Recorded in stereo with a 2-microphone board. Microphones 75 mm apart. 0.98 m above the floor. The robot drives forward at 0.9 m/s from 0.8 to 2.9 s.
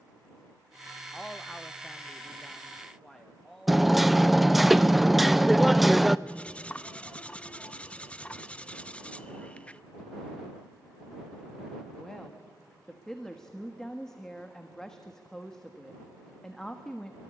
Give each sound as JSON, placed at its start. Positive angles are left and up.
{"t": 1.1, "sound": "a man speaking", "side_deg": 5, "distance_m": 0.7}
{"t": 3.7, "sound": "hammering", "side_deg": -5, "distance_m": 0.5}
{"t": 6.3, "sound": "cutlery clinking", "side_deg": 15, "distance_m": 0.6}
{"t": 12.0, "sound": "a woman speaking", "side_deg": 10, "distance_m": 1.4}